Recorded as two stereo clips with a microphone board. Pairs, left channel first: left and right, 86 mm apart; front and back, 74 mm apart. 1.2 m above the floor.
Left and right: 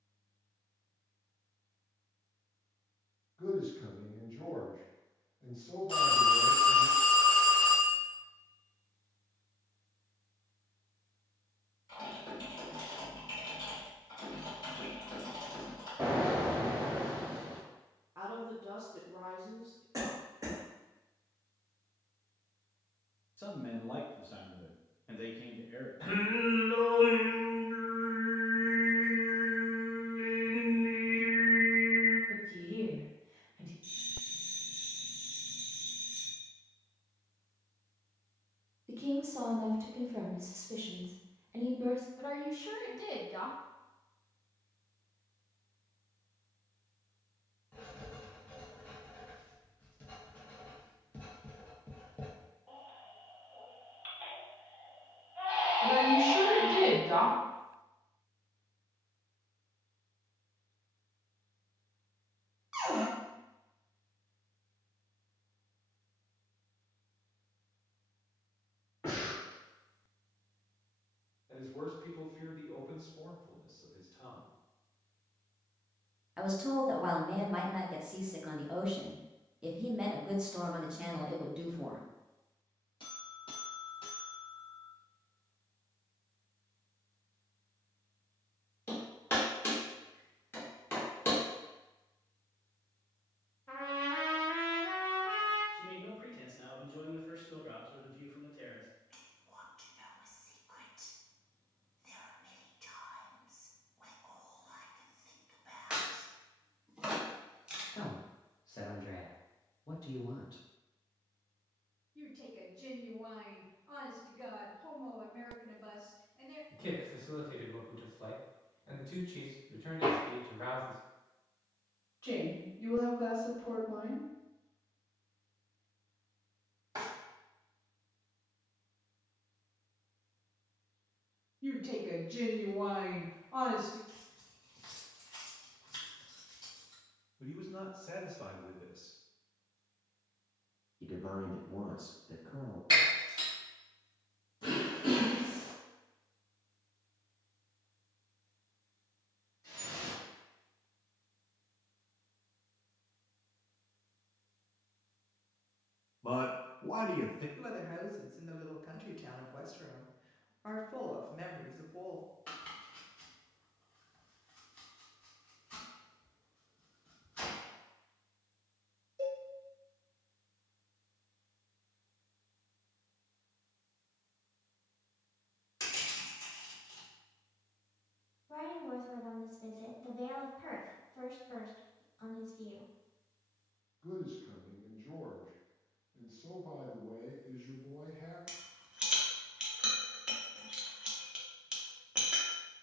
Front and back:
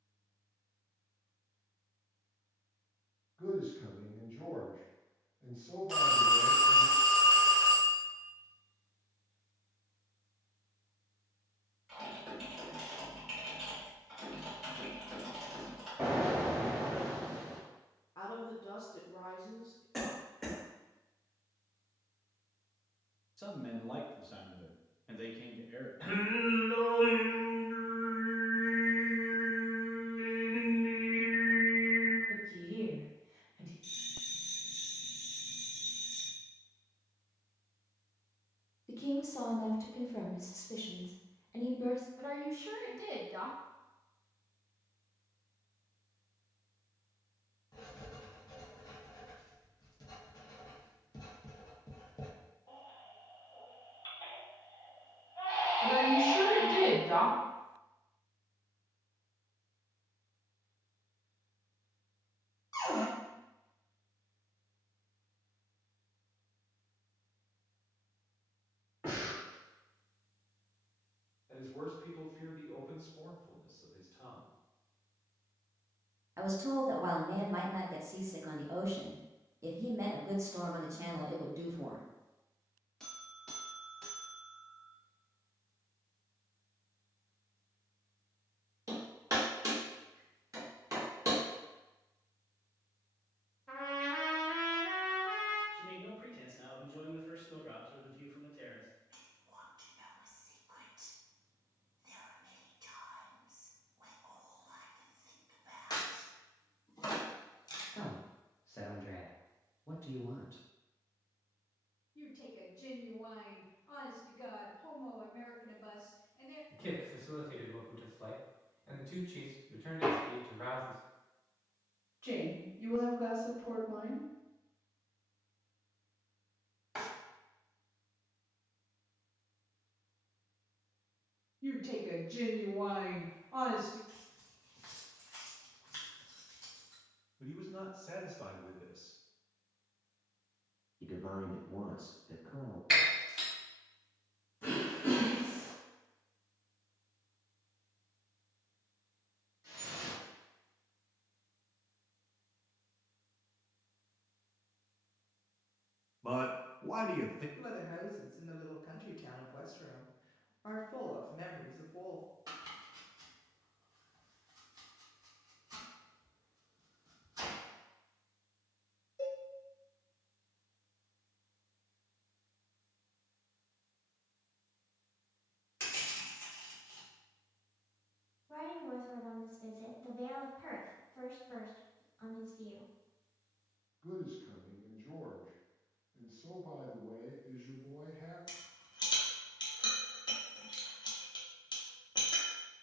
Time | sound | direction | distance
3.4 | a man speaking | 65° left | 1.5 m
5.9 | a phone ringing | 95° left | 0.8 m
11.9 | typing on a keyboard | 90° left | 1.3 m
16.0 | an explosion | 135° right | 1.1 m
18.1 | a woman speaking | 35° right | 0.5 m
19.9 | a cough | 85° right | 0.7 m
23.4 | a man speaking | 85° left | 0.5 m
26.0 | singing | 65° left | 1.5 m
32.3 | a woman speaking | 145° left | 1.4 m
33.8 | a bell | 75° right | 0.6 m
38.9 | a woman speaking | 40° right | 0.6 m
42.2 | a woman speaking | 135° left | 0.6 m
47.7 | writing | 20° left | 0.6 m
52.7 | a baby crying | 15° right | 1.1 m
55.8 | a woman speaking | 75° left | 1.5 m
62.7 | a cupboard door | 10° right | 0.6 m
69.0 | breathing | 130° left | 1.4 m
71.5 | a man speaking | 60° left | 1.4 m
76.4 | a woman speaking | 170° right | 0.5 m
83.0 | a buzzer | 85° left | 0.7 m
88.9 | hammering | 150° left | 0.8 m
93.7 | a trumpet | 70° left | 0.7 m
95.7 | a man speaking | 65° left | 1.4 m
99.1 | whispering | 175° left | 0.9 m
105.9 | a crack | 15° right | 0.5 m
107.9 | a man speaking | 50° left | 0.9 m
112.2 | a woman speaking | 5° left | 0.7 m
116.7 | a man speaking | 60° left | 1.6 m
120.0 | hammering | 80° left | 0.7 m
122.2 | a woman speaking | 135° left | 1.3 m
127.0 | a drawer | 100° right | 0.9 m
131.6 | a woman speaking | 160° right | 0.5 m
134.1 | keys jangling | 50° left | 1.1 m
137.4 | a man speaking | 80° left | 1.1 m
141.0 | a man speaking | 65° left | 1.6 m
142.9 | breaking glass | 100° right | 0.9 m
144.6 | throat clearing | 60° left | 0.9 m
149.6 | dripping | 135° left | 1.2 m
156.2 | a man speaking | 85° left | 0.5 m
157.6 | a woman speaking | 5° left | 0.7 m
162.5 | chopping | 165° left | 0.7 m
169.2 | a cowbell | 45° right | 0.7 m
175.8 | crushing | 50° left | 1.3 m
178.5 | a woman speaking | 65° left | 1.6 m
184.0 | a man speaking | 65° left | 1.5 m
188.5 | a rattle | 10° right | 0.5 m